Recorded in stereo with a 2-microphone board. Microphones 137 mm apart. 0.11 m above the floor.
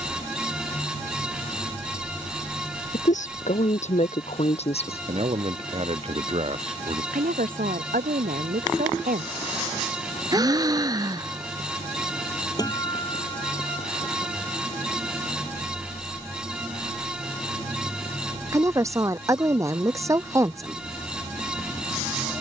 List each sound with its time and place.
2.9 s a woman speaking: 65° left (ahead or behind); by 5.0 s 45° left (ahead or behind)
5.1 s a man speaking: 45° right (ahead or behind)
7.1 s a woman speaking: 75° right (ahead or behind)
10.3 s a gasp: 30° right (ahead or behind)
12.6 s a guitar: 30° left (ahead or behind)
18.5 s a woman speaking: 20° right (ahead or behind)